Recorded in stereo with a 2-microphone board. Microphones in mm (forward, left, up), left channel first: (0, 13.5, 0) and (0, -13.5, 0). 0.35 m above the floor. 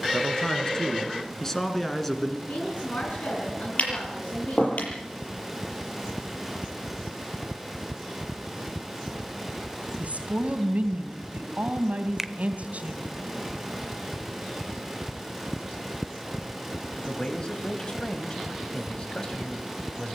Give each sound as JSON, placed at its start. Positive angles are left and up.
{"t": 0.1, "sound": "a man speaking", "side_deg": 30, "distance_m": 3.5}
{"t": 2.5, "sound": "a woman speaking", "side_deg": 70, "distance_m": 4.5}
{"t": 3.8, "sound": "tapping", "side_deg": 60, "distance_m": 7.5}
{"t": 10.0, "sound": "a woman speaking", "side_deg": -60, "distance_m": 3.0}
{"t": 12.2, "sound": "a finger snap", "side_deg": -5, "distance_m": 0.8}
{"t": 17.0, "sound": "a man speaking", "side_deg": 35, "distance_m": 2.5}